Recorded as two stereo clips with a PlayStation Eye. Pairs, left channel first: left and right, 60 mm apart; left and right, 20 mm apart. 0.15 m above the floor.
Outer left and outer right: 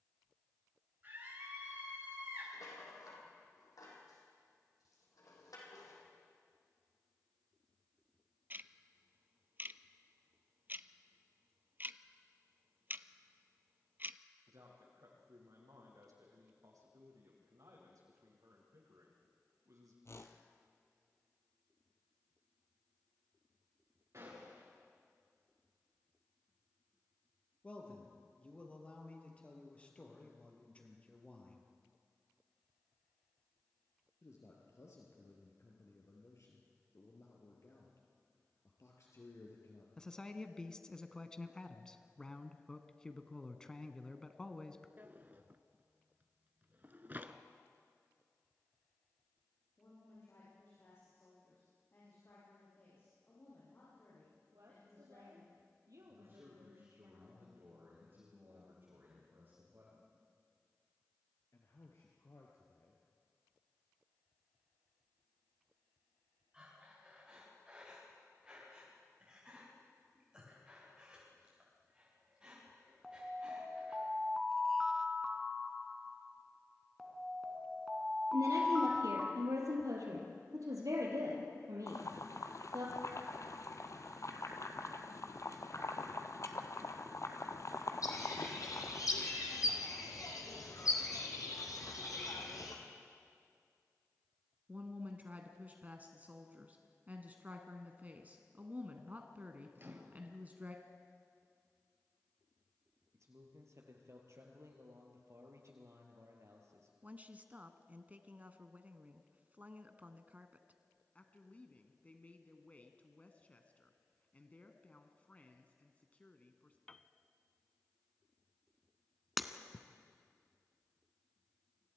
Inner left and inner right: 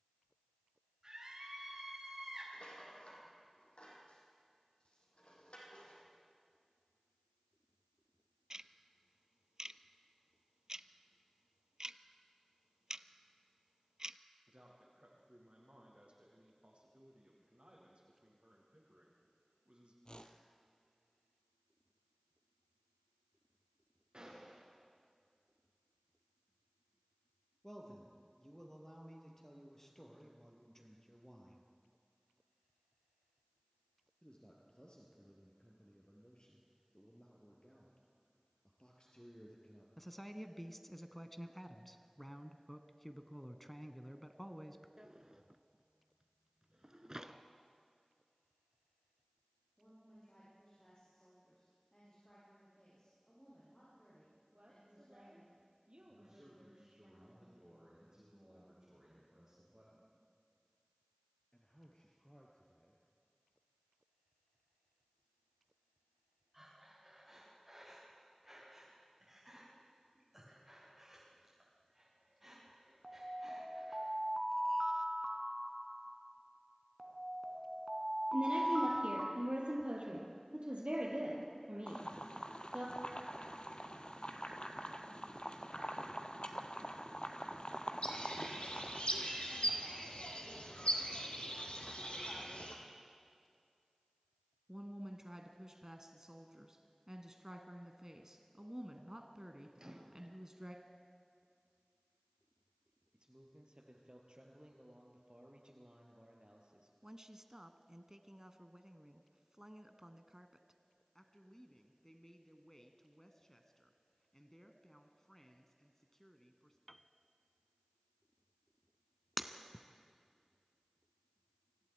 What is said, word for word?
A doubt that crept through my mind as to any possibility of connivance between her and Pickering was Well then, you will allow me to tell you a story while you drink your wine. It is not pleasant living in the company of a notion that will not work out. A fox terrier that cannot. A society of beasts is a collection of atoms, round, hooked, cubical, or triangular, but always. One woman tried to push past the soldiers and struck her in the face. A woman, not thirty, What's and who's the name? wearing. You'll remember Researchers me. go around the door into the laboratory and press the button. And how she cried today. And then I came up here and wrote some poetry, which was very good, for me. Well, One woman tried to push past the soldiers and to strike her in the face. A woman, not thirty, and who was dragged. Its movements have been felt trembling along the far-reaching line of our analysis. Once she stopped and, taking off her wedding ring, flung it upon the carpet. After leaving, they made their way to Westchester, and there found friends and security for.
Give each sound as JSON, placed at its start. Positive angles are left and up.
{"t": 1.0, "sound": "a scream", "side_deg": -35, "distance_m": 7.5}
{"t": 2.5, "sound": "a rattle", "side_deg": 75, "distance_m": 5.0}
{"t": 8.5, "sound": "ticking", "side_deg": -35, "distance_m": 0.5}
{"t": 14.5, "sound": "a man speaking", "side_deg": -80, "distance_m": 7.0}
{"t": 20.1, "sound": "a whoosh", "side_deg": 50, "distance_m": 1.4}
{"t": 24.1, "sound": "a gunshot", "side_deg": -55, "distance_m": 9.0}
{"t": 27.6, "sound": "a man speaking", "side_deg": 20, "distance_m": 4.0}
{"t": 34.2, "sound": "a man speaking", "side_deg": 55, "distance_m": 3.5}
{"t": 40.0, "sound": "a man speaking", "side_deg": 15, "distance_m": 1.1}
{"t": 45.0, "sound": "a drawer", "side_deg": -30, "distance_m": 1.0}
{"t": 49.8, "sound": "a woman speaking", "side_deg": 45, "distance_m": 8.0}
{"t": 54.5, "sound": "a woman speaking", "side_deg": -70, "distance_m": 4.0}
{"t": 56.1, "sound": "a man speaking", "side_deg": -40, "distance_m": 9.0}
{"t": 61.5, "sound": "a man speaking", "side_deg": 65, "distance_m": 2.5}
{"t": 66.5, "sound": "breathing", "side_deg": -15, "distance_m": 8.5}
{"t": 73.0, "sound": "an alarm", "side_deg": 0, "distance_m": 1.7}
{"t": 78.3, "sound": "a woman speaking", "side_deg": -75, "distance_m": 3.5}
{"t": 81.9, "sound": "boiling", "side_deg": 60, "distance_m": 1.5}
{"t": 88.0, "sound": "a bird", "side_deg": 75, "distance_m": 3.0}
{"t": 94.7, "sound": "a woman speaking", "side_deg": -30, "distance_m": 1.3}
{"t": 99.8, "sound": "a microwave", "side_deg": -40, "distance_m": 2.0}
{"t": 103.1, "sound": "a man speaking", "side_deg": -55, "distance_m": 3.0}
{"t": 107.0, "sound": "a woman speaking", "side_deg": -25, "distance_m": 1.2}
{"t": 111.2, "sound": "a woman speaking", "side_deg": 25, "distance_m": 1.3}
{"t": 116.9, "sound": "a piano", "side_deg": 20, "distance_m": 0.6}
{"t": 119.4, "sound": "breaking glass", "side_deg": 0, "distance_m": 1.1}